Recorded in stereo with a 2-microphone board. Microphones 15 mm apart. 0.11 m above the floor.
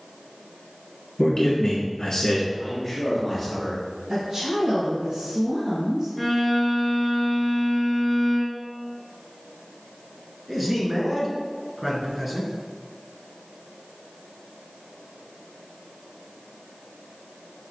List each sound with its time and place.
1.2 s a man speaking: 35° left (ahead or behind), 1.6 m
2.6 s a man speaking: 10° left (ahead or behind), 1.8 m
4.1 s a woman speaking: 45° right (ahead or behind), 1.7 m
6.2 s a violin: 5° left (ahead or behind), 1.0 m
10.5 s a man speaking: 20° right (ahead or behind), 1.1 m